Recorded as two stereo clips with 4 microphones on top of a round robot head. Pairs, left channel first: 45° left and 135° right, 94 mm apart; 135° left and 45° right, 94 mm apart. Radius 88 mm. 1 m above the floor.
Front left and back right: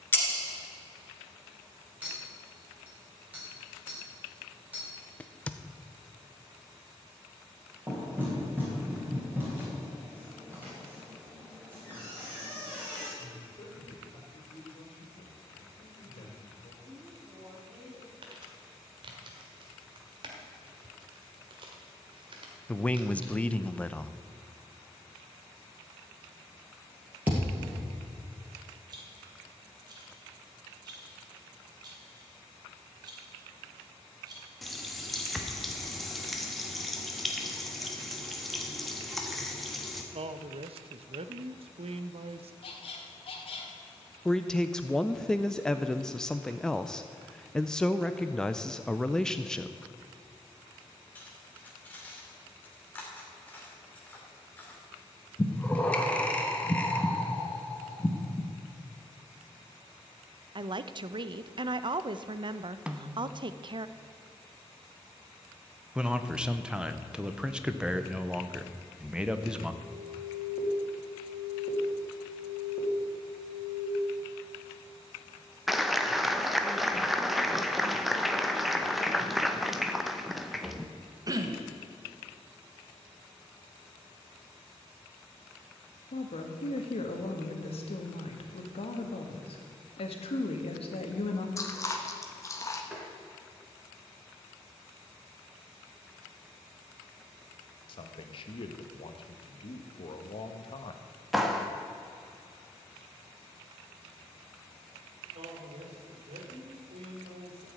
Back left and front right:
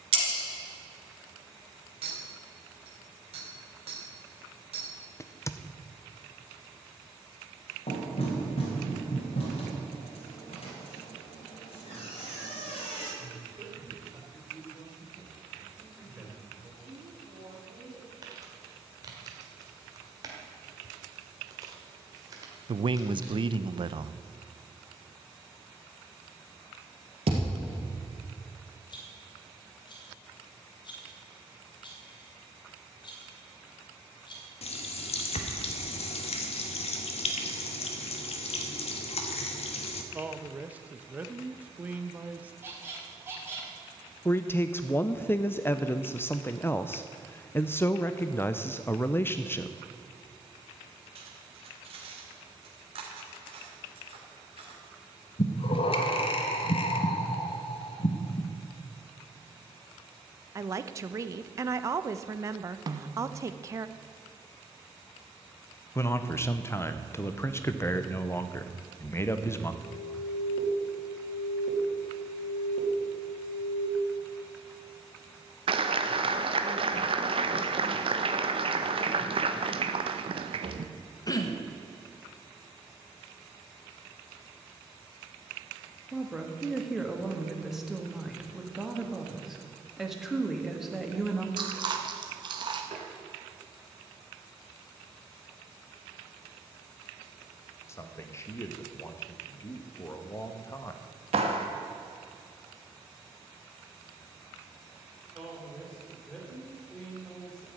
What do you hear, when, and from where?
0.1 s breaking glass: 25° right, 1.8 m
2.0 s a clink: 60° right, 4 m
5.2 s a crack: 110° left, 0.8 m
7.9 s knocking: 155° left, 4 m
13.2 s a man speaking: 20° left, 4 m
16.8 s a woman speaking: 55° right, 3 m
18.2 s crumpling: 100° right, 1.6 m
22.7 s a man speaking: 30° right, 0.6 m
27.3 s a thud: 65° right, 3 m
28.9 s a rattle: 175° left, 2 m
34.6 s a running tap: 135° left, 1.1 m
40.1 s a man speaking: 120° right, 0.7 m
42.6 s a squeak: 20° left, 2.0 m
44.2 s a man speaking: 120° left, 0.5 m
51.1 s cutlery clinking: 30° right, 2.5 m
55.4 s breathing: 120° left, 1.2 m
60.5 s a woman speaking: 100° right, 0.6 m
62.9 s a snare drum: 60° right, 1.0 m
66.0 s a man speaking: 155° left, 0.9 m
69.8 s an alarm: 140° left, 3 m
75.7 s a clap: 45° right, 0.9 m
81.3 s throat clearing: straight behind, 1.1 m
86.1 s a woman speaking: 40° left, 1.8 m
91.6 s chewing: 10° right, 1.4 m
92.9 s tapping: 50° right, 2 m
97.9 s a man speaking: 75° left, 1.1 m
101.3 s a clap: 45° right, 1.2 m
105.3 s a man speaking: 140° right, 3.5 m